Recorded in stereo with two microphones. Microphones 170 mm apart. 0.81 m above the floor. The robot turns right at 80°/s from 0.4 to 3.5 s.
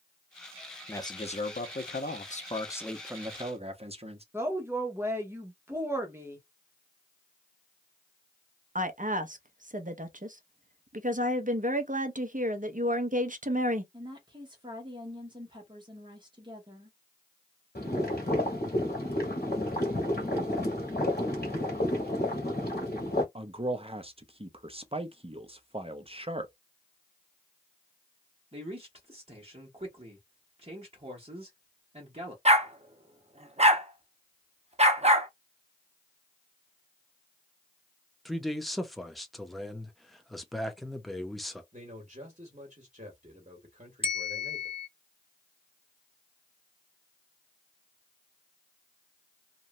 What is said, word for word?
Messages are abruptly cut off. Sparks leap from the telegraph instruments. Go your way, you bore me. I ask, said the Duchess, because I have been very glad to hear that you are engaged to marry. In that case, fry the onions and peppers and rice together. A girl has to keep her spike heels filed sharp. They reached the station quickly, changed horses, and galloped. Three days sufficed to land us back in the bay we saw. They know just as much as Jeff did about the countries where they make it.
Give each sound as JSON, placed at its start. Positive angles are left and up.
{"t": 0.9, "sound": "a man speaking", "azimuth_deg": 15, "distance_m": 0.7}
{"t": 4.3, "sound": "a woman speaking", "side_deg": -15, "distance_m": 0.9}
{"t": 8.8, "sound": "a woman speaking", "side_deg": -50, "distance_m": 0.6}
{"t": 13.9, "sound": "a woman speaking", "side_deg": -25, "distance_m": 0.8}
{"t": 17.8, "sound": "boiling", "side_deg": 70, "distance_m": 1.4}
{"t": 23.4, "sound": "a man speaking", "side_deg": -35, "distance_m": 0.6}
{"t": 28.5, "sound": "a man speaking", "side_deg": -35, "distance_m": 1.0}
{"t": 32.5, "sound": "a dog barking", "side_deg": -40, "distance_m": 0.6}
{"t": 38.2, "sound": "a man speaking", "side_deg": 0, "distance_m": 0.6}
{"t": 41.7, "sound": "a man speaking", "side_deg": -45, "distance_m": 1.0}
{"t": 44.0, "sound": "a bell", "side_deg": 30, "distance_m": 0.6}